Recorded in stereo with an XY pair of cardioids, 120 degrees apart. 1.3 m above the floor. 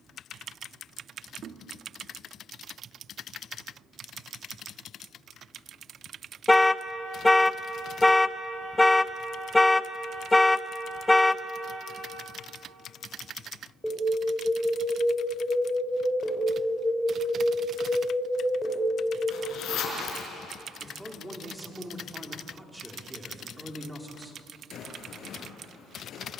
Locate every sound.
1.4 s knocking: 60° right, 2 m
6.5 s an alarm: 5° left, 0.8 m
13.8 s an alarm: 5° right, 7 m
19.3 s a zipper: 60° left, 6 m
20.8 s a man speaking: 5° right, 4.5 m
24.7 s a rattle: 55° left, 6 m